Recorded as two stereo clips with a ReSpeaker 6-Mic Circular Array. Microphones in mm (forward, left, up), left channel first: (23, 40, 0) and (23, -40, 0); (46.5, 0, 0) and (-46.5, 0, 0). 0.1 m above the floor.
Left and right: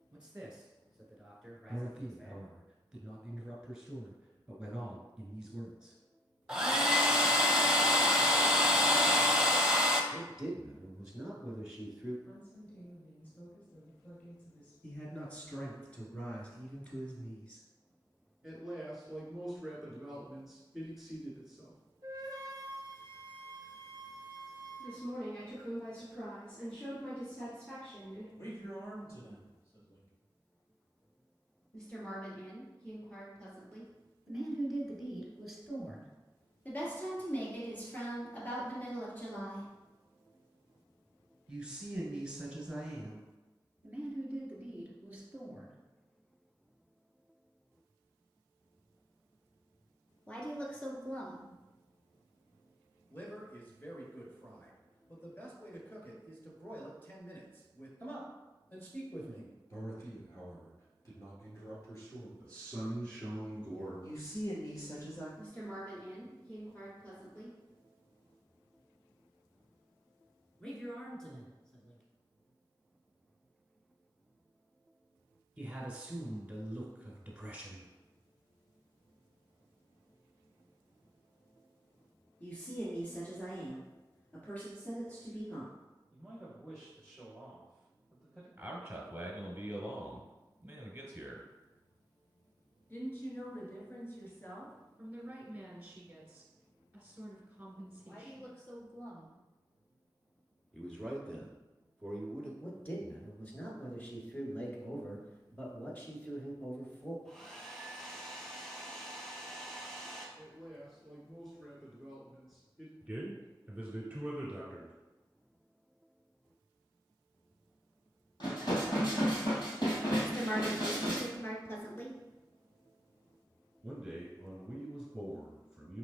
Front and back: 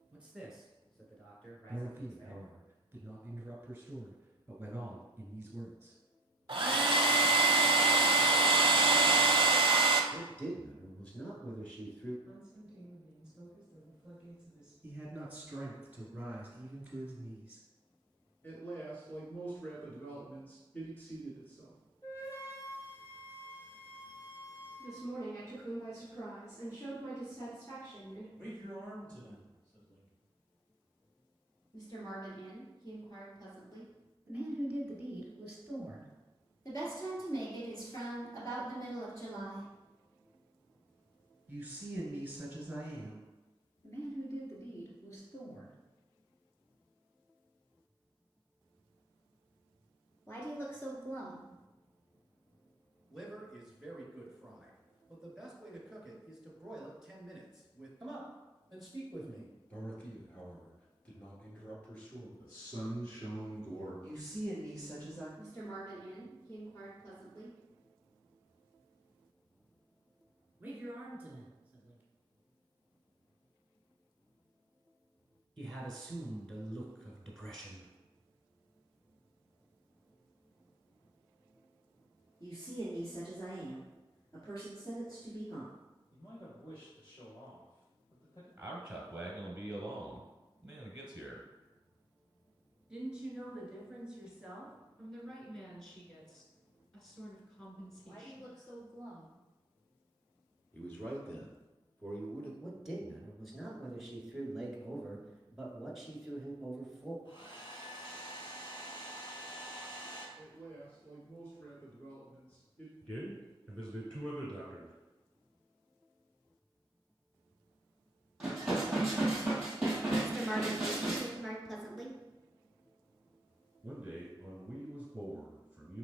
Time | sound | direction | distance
0.1 | a man speaking | 140° right | 1.3 m
1.7 | a man speaking | 155° right | 1.5 m
6.5 | a hair dryer | 170° right | 0.5 m
10.1 | a man speaking | 30° right | 1.2 m
12.2 | a woman speaking | 115° left | 1.2 m
14.8 | a man speaking | 135° left | 1.3 m
18.4 | a man speaking | 10° right | 1.1 m
22.0 | a flute | 50° right | 0.8 m
24.8 | a woman speaking | 30° left | 1.9 m
28.4 | a man speaking | 70° left | 2 m
31.7 | a woman speaking | 15° left | 2 m
34.3 | a woman speaking | 165° right | 1.1 m
36.6 | a woman speaking | 30° left | 1.9 m
41.5 | a woman speaking | 145° right | 1.1 m
43.8 | a woman speaking | 25° right | 2 m
50.3 | a woman speaking | 30° left | 1.3 m
53.1 | a man speaking | 100° left | 1.1 m
58.0 | a man speaking | 95° left | 1.3 m
59.7 | a man speaking | 65° left | 1.6 m
62.4 | a man speaking | 20° left | 1.6 m
64.0 | a woman speaking | 75° left | 1.8 m
65.4 | a woman speaking | 35° left | 2 m
70.6 | a man speaking | 155° left | 1.2 m
75.6 | a man speaking | 75° right | 1.1 m
82.4 | a woman speaking | 25° left | 1.7 m
86.1 | a man speaking | 5° left | 1.9 m
88.6 | a man speaking | 110° right | 1.1 m
92.9 | a woman speaking | 105° left | 1.3 m
95.0 | a woman speaking | 75° right | 1.4 m
98.0 | a woman speaking | 35° left | 2 m
100.7 | a man speaking | 30° left | 1.2 m
102.6 | a man speaking | 95° left | 1.1 m
107.2 | a hair dryer | 10° left | 0.9 m
110.4 | a man speaking | 5° left | 1.2 m
113.0 | a man speaking | 60° right | 1.7 m
118.4 | dishes clattering | 95° left | 1.8 m
120.2 | a woman speaking | 90° left | 1.2 m
123.8 | a man speaking | 150° right | 1.5 m